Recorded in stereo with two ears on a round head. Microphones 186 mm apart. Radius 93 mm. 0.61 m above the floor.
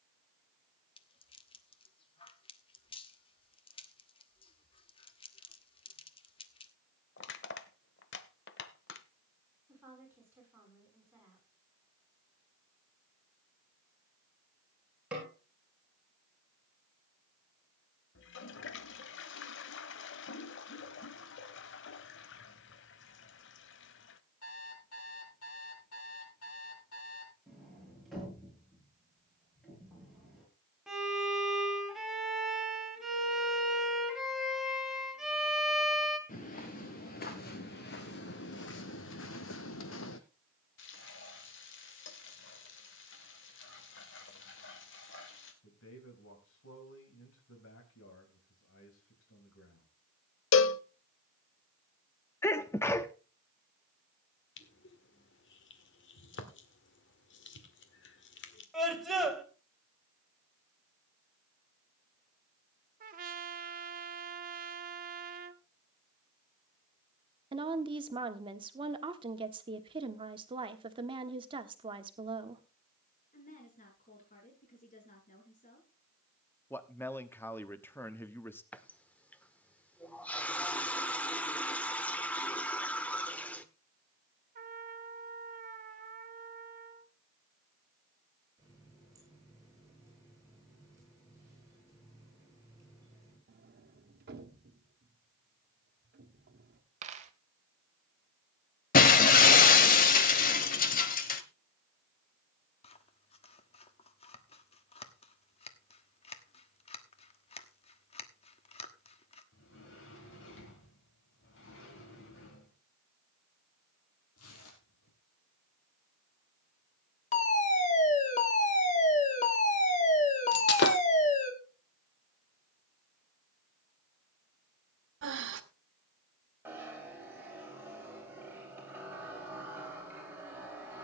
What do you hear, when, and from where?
1.0 s a rattle: 25° left (ahead or behind), 1.1 m
7.2 s crushing: 55° left (ahead or behind), 1.0 m
9.7 s a woman speaking: 10° right (ahead or behind), 8 m
15.1 s a snare drum: 5° right (ahead or behind), 6.5 m
18.1 s a toilet flushing: 60° left (ahead or behind), 0.7 m
24.4 s an alarm clock: 90° left, 7 m
27.5 s a sliding door: centre (ahead or behind), 8 m
30.9 s a violin: centre (ahead or behind), 2 m
36.3 s footsteps: 40° left (ahead or behind), 3 m; by 40.2 s 65° left (ahead or behind), 1.5 m
40.8 s frying: 60° left (ahead or behind), 2.5 m
45.6 s a man speaking: 70° left (ahead or behind), 3.5 m
50.5 s a cowbell: 65° left (ahead or behind), 0.7 m
52.4 s a sneeze: 10° left (ahead or behind), 0.7 m
54.6 s crushing: 60° left (ahead or behind), 1.8 m
58.7 s a scream: centre (ahead or behind), 4 m
63.0 s a trumpet: 40° right (ahead or behind), 1.0 m
67.5 s a woman speaking: 25° right (ahead or behind), 1.3 m
73.3 s a woman speaking: 40° left (ahead or behind), 8.5 m
76.7 s a man speaking: 10° left (ahead or behind), 0.9 m
78.7 s a running tap: 5° left (ahead or behind), 0.9 m
84.5 s a trumpet: 40° right (ahead or behind), 1.6 m
88.6 s a running tap: 15° right (ahead or behind), 9.5 m
93.5 s a sliding door: 50° right (ahead or behind), 1.6 m
97.0 s a dropped coin: 35° right (ahead or behind), 1.4 m
98.9 s breaking glass: 40° left (ahead or behind), 1.3 m
102.8 s scissors: 30° left (ahead or behind), 1.3 m
109.5 s a sliding door: 60° left (ahead or behind), 3.5 m
114.4 s tearing paper: 85° left, 5 m
117.3 s a fire alarm: 35° left (ahead or behind), 2 m
120.5 s breaking glass: 55° left (ahead or behind), 1.5 m
125.2 s breathing: 65° right (ahead or behind), 1.3 m
126.7 s a zipper: 10° right (ahead or behind), 4 m